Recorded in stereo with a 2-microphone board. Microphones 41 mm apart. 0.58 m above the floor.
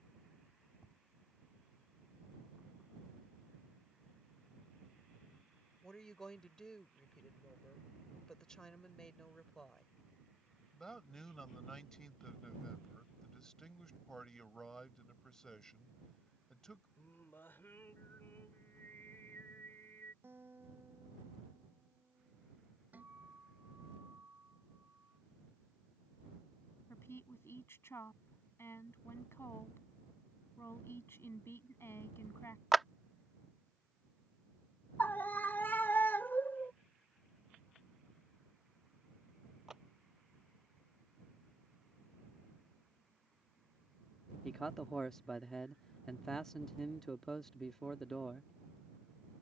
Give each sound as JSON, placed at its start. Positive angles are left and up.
{"t": 0.8, "sound": "tapping", "side_deg": -20}
{"t": 5.8, "sound": "a woman speaking", "side_deg": 15}
{"t": 10.7, "sound": "a man speaking", "side_deg": 15}
{"t": 17.0, "sound": "singing", "side_deg": 60}
{"t": 20.2, "sound": "a guitar", "side_deg": -60}
{"t": 22.9, "sound": "a guitar", "side_deg": -40}
{"t": 26.9, "sound": "a woman speaking", "side_deg": 75}
{"t": 32.7, "sound": "a clap", "side_deg": 0}
{"t": 35.0, "sound": "a scream", "side_deg": 50}
{"t": 39.7, "sound": "a clap", "side_deg": -10}
{"t": 44.4, "sound": "a man speaking", "side_deg": 10}